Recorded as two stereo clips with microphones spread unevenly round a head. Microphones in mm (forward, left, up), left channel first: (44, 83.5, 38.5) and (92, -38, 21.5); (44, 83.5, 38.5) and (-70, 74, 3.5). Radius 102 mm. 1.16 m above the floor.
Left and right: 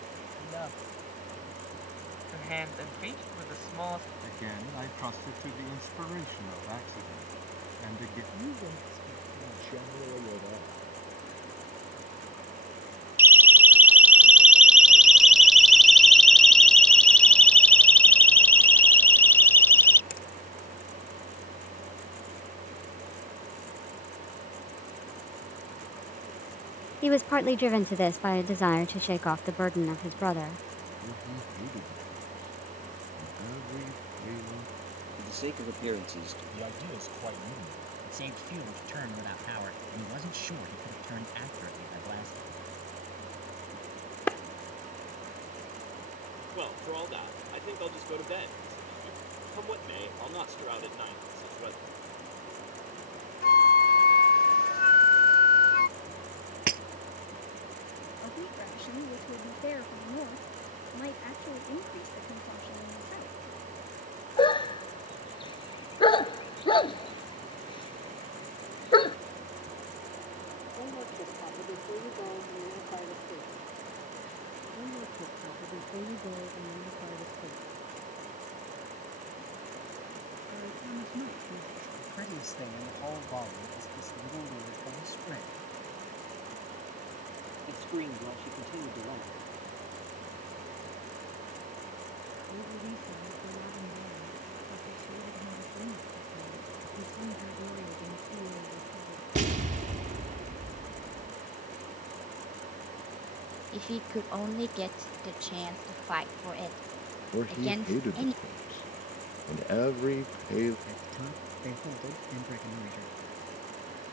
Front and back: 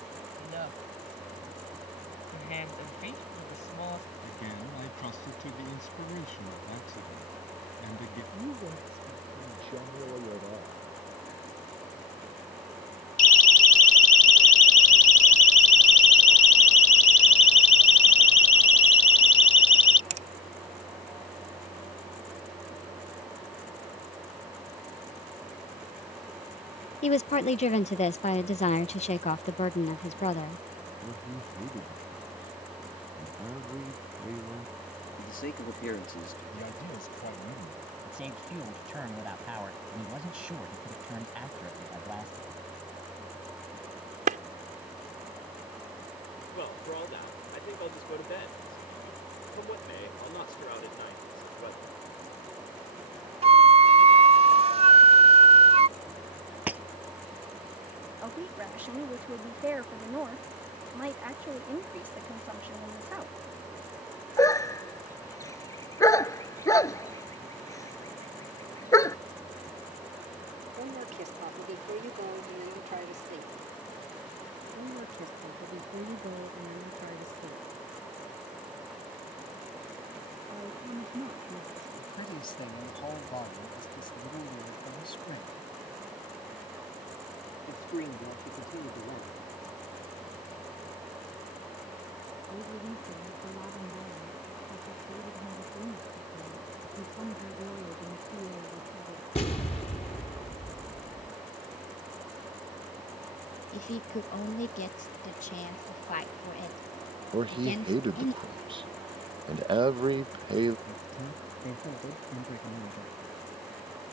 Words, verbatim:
Enough. Her hands and feet were the smallest. Again, I trusted to the inspiration of accident. And again. You weren't speaking generally at all. He was partly driven to this by a desire to shake off the burden of his brother. He hated me. Very paler. For the sake of appearances, the idea is quite new. It saved fuel to turn without power, and he wasn't sure he could have turned accurately by blasting. Well, for all that, I think I'll just go to bed. Come what may, I'll not stir out at night in such weather. A wheat ration, which would be fair for the North, might actually increase the consumption in the South. One more kiss, Papa, before you go and learn to try to sleep. One more kiss, Papa, before you go and learn to try to sleep. I promise not, Mistress. The prettiest thing in the whole volume is this little word from the spring. It screamed while she continued to work. We believe that we are not in vain, but persuaded him to bring it to him, and somehow gloried in seeing our power. If he could only get the chance to fight for it. For he hated the corpse, and every pale... It's tough, they hold it, and break a major.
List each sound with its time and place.
0.4 s a woman speaking: 165° right
2.3 s a woman speaking: 15° left
4.2 s a man speaking: 5° left
8.3 s a man speaking: 110° right
13.2 s a siren: 5° left; by 20.0 s 40° left
20.1 s a finger snap: 160° left
27.0 s a woman speaking: 35° left
31.0 s a man speaking: 90° right
35.2 s a man speaking: 25° right
36.5 s a man speaking: 30° right
38.0 s a man speaking: 90° right
44.3 s a clap: 165° right
46.5 s a man speaking: 35° right
53.4 s a flute: 150° left
56.7 s breaking glass: 90° right
58.2 s a woman speaking: 110° left
64.4 s a dog barking: 65° left
70.8 s a woman speaking: straight behind
74.8 s a woman speaking: 140° right
80.5 s a woman speaking: 105° right
82.0 s a man speaking: 45° left
87.7 s a man speaking: 35° right
92.5 s a woman speaking: 80° right
99.3 s an explosion: 45° right
103.7 s a woman speaking: 10° left
107.3 s a man speaking: 150° left
110.9 s a man speaking: 55° right